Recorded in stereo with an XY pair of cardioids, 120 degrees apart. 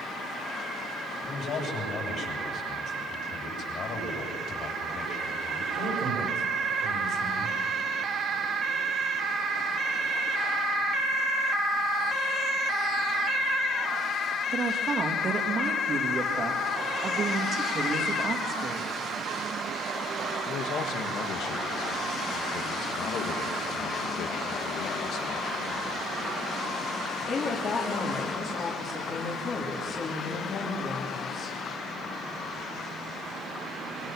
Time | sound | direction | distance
1.2 | a man speaking | 55° left | 8 m
5.7 | a man speaking | 70° right | 5 m
14.5 | a woman speaking | 40° right | 3 m
20.5 | a man speaking | 65° left | 2 m
27.3 | a woman speaking | 45° left | 3 m